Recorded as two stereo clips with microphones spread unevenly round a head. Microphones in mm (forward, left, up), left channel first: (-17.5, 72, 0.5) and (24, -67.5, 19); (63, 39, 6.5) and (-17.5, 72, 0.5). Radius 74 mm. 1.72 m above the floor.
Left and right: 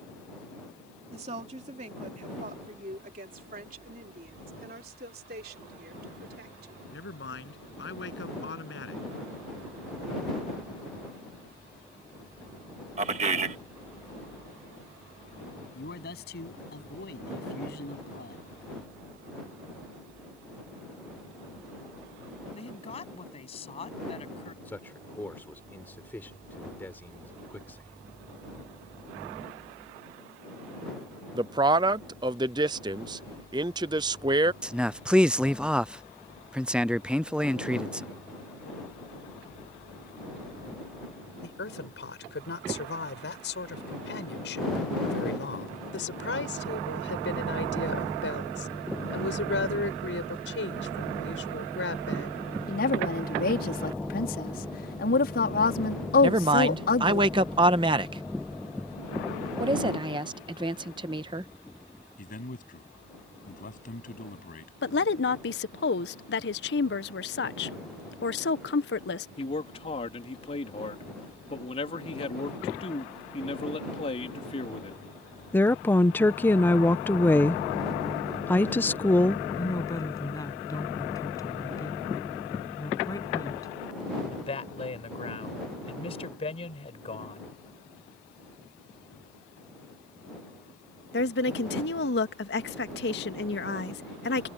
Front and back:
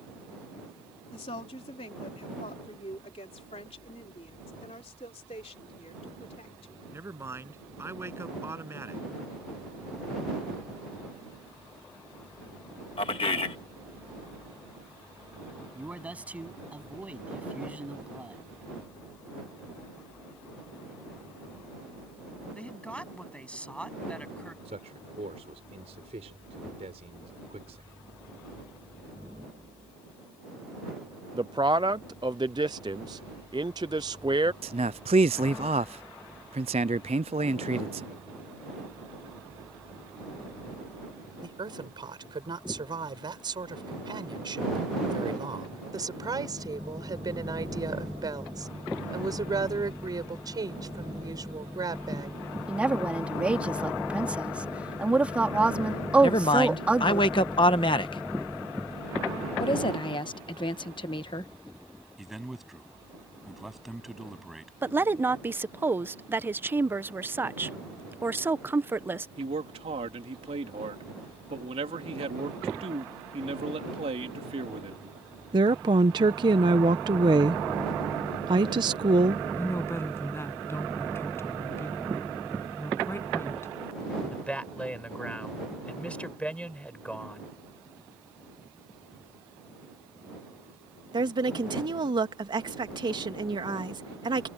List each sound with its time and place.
1.1 s a woman speaking: 25° right; by 6.8 s 55° right
6.9 s a man speaking: 95° left
13.0 s a man speaking: 35° right
15.8 s a man speaking: 85° left
22.5 s a woman speaking: 55° left
24.6 s a man speaking: 175° right
31.3 s a man speaking: 135° right
34.6 s a man speaking: 155° right
41.4 s a woman speaking: 125° left
45.9 s a woman speaking: 115° left
52.7 s a woman speaking: 80° left
56.2 s a man speaking: 25° right
59.6 s a woman speaking: 20° right
62.2 s a man speaking: 70° left
64.8 s a woman speaking: 90° left
69.4 s a man speaking: 165° left
75.5 s a woman speaking: 175° right
79.6 s a woman speaking: 35° left
84.3 s a man speaking: 50° left
91.1 s a woman speaking: 125° left